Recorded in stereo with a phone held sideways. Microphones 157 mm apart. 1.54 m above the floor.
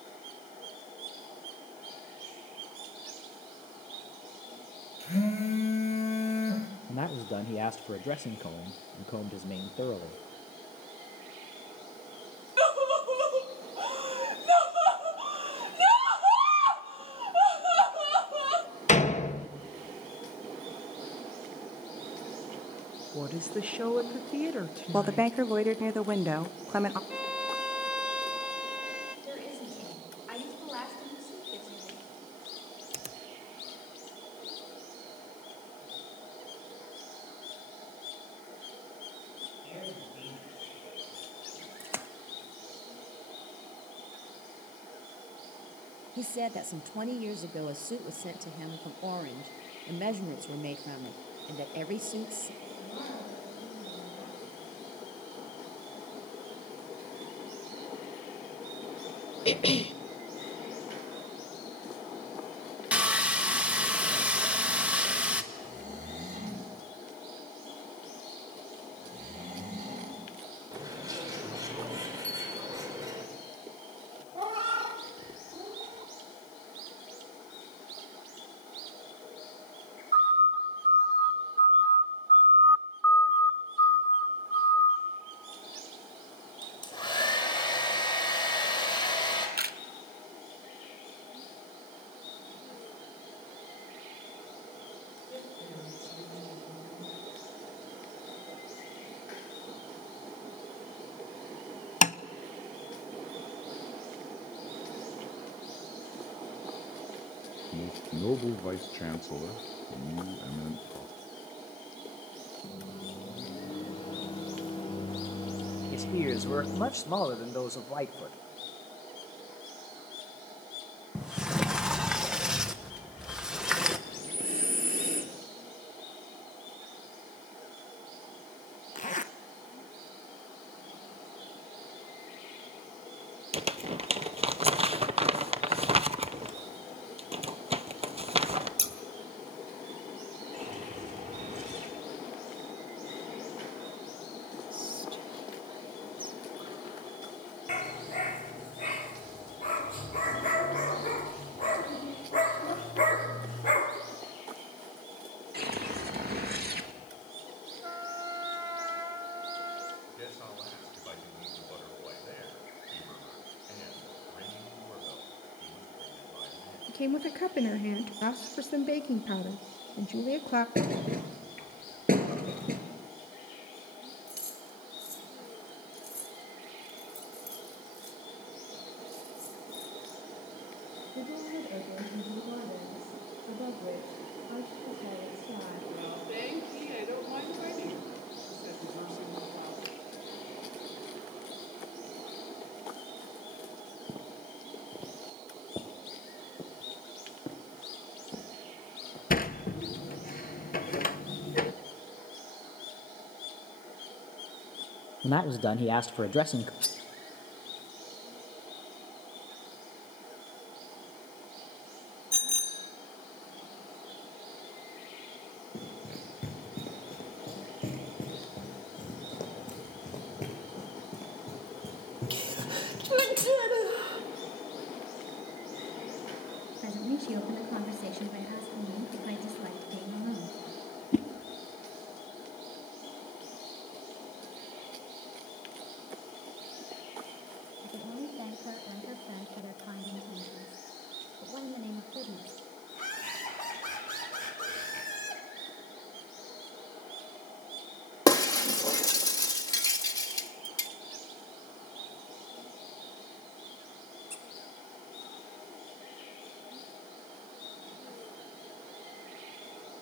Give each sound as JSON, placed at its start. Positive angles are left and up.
{"t": 5.0, "sound": "a phone buzzing", "side_deg": 45, "distance_m": 4.5}
{"t": 6.9, "sound": "a man speaking", "side_deg": 50, "distance_m": 0.6}
{"t": 12.6, "sound": "a scream", "side_deg": -35, "distance_m": 0.9}
{"t": 18.9, "sound": "a door slam", "side_deg": 50, "distance_m": 0.9}
{"t": 23.1, "sound": "a woman speaking", "side_deg": -10, "distance_m": 1.1}
{"t": 24.9, "sound": "a woman speaking", "side_deg": -15, "distance_m": 0.7}
{"t": 27.1, "sound": "a violin", "side_deg": -5, "distance_m": 0.8}
{"t": 29.2, "sound": "a woman speaking", "side_deg": 5, "distance_m": 5.0}
{"t": 32.9, "sound": "a finger snap", "side_deg": -45, "distance_m": 0.9}
{"t": 39.6, "sound": "a man speaking", "side_deg": 40, "distance_m": 9.0}
{"t": 41.8, "sound": "a splash", "side_deg": -15, "distance_m": 0.5}
{"t": 46.2, "sound": "a woman speaking", "side_deg": -60, "distance_m": 0.8}
{"t": 52.6, "sound": "a woman speaking", "side_deg": 65, "distance_m": 8.5}
{"t": 59.5, "sound": "a cough", "side_deg": 40, "distance_m": 0.6}
{"t": 62.9, "sound": "sawing", "side_deg": -10, "distance_m": 1.7}
{"t": 65.5, "sound": "snoring", "side_deg": -55, "distance_m": 7.0}
{"t": 70.7, "sound": "a bird", "side_deg": -25, "distance_m": 6.0}
{"t": 72.2, "sound": "a bicycle bell", "side_deg": 10, "distance_m": 7.0}
{"t": 74.3, "sound": "a cat meowing", "side_deg": -35, "distance_m": 1.9}
{"t": 80.1, "sound": "a siren", "side_deg": -55, "distance_m": 4.0}
{"t": 86.6, "sound": "a hair dryer", "side_deg": 30, "distance_m": 4.5}
{"t": 89.6, "sound": "a camera shutter", "side_deg": -75, "distance_m": 1.1}
{"t": 95.3, "sound": "a woman speaking", "side_deg": 15, "distance_m": 7.0}
{"t": 102.0, "sound": "tapping", "side_deg": 50, "distance_m": 0.6}
{"t": 107.7, "sound": "a man speaking", "side_deg": 20, "distance_m": 0.7}
{"t": 112.6, "sound": "a microwave", "side_deg": 35, "distance_m": 0.6}
{"t": 115.9, "sound": "a man speaking", "side_deg": 20, "distance_m": 1.1}
{"t": 121.2, "sound": "a sliding door", "side_deg": -5, "distance_m": 1.4}
{"t": 124.1, "sound": "breathing", "side_deg": -60, "distance_m": 2.5}
{"t": 128.9, "sound": "a zipper", "side_deg": 50, "distance_m": 0.8}
{"t": 133.5, "sound": "crumpling", "side_deg": -40, "distance_m": 0.8}
{"t": 138.8, "sound": "scissors", "side_deg": -40, "distance_m": 2.0}
{"t": 140.5, "sound": "a whoosh", "side_deg": -50, "distance_m": 5.0}
{"t": 144.7, "sound": "whispering", "side_deg": -30, "distance_m": 2.0}
{"t": 147.7, "sound": "a dog barking", "side_deg": 55, "distance_m": 1.7}
{"t": 155.5, "sound": "a whoosh", "side_deg": -85, "distance_m": 2.0}
{"t": 157.8, "sound": "a trumpet", "side_deg": -25, "distance_m": 1.9}
{"t": 160.1, "sound": "a man speaking", "side_deg": 15, "distance_m": 6.0}
{"t": 166.9, "sound": "a woman speaking", "side_deg": 70, "distance_m": 1.0}
{"t": 170.8, "sound": "a thud", "side_deg": -65, "distance_m": 3.5}
{"t": 174.3, "sound": "keys jangling", "side_deg": -85, "distance_m": 4.0}
{"t": 181.2, "sound": "a woman speaking", "side_deg": -80, "distance_m": 2.5}
{"t": 185.9, "sound": "a woman speaking", "side_deg": -60, "distance_m": 4.0}
{"t": 189.8, "sound": "a finger snap", "side_deg": 30, "distance_m": 2.5}
{"t": 194.1, "sound": "footsteps", "side_deg": -35, "distance_m": 1.8}
{"t": 199.3, "sound": "a sliding door", "side_deg": 65, "distance_m": 0.8}
{"t": 205.2, "sound": "a man speaking", "side_deg": 30, "distance_m": 0.6}
{"t": 206.8, "sound": "cutlery clinking", "side_deg": 5, "distance_m": 1.3}
{"t": 212.3, "sound": "a bicycle bell", "side_deg": 50, "distance_m": 2.0}
{"t": 215.7, "sound": "running footsteps", "side_deg": 70, "distance_m": 4.5}
{"t": 222.3, "sound": "a sneeze", "side_deg": -30, "distance_m": 2.0}
{"t": 226.8, "sound": "a woman speaking", "side_deg": -80, "distance_m": 3.5}
{"t": 231.1, "sound": "a whoosh", "side_deg": 50, "distance_m": 0.7}
{"t": 237.8, "sound": "a woman speaking", "side_deg": -30, "distance_m": 1.5}
{"t": 242.9, "sound": "laughter", "side_deg": 55, "distance_m": 8.5}
{"t": 248.3, "sound": "breaking glass", "side_deg": 20, "distance_m": 1.2}
{"t": 254.3, "sound": "a squeak", "side_deg": 45, "distance_m": 2.5}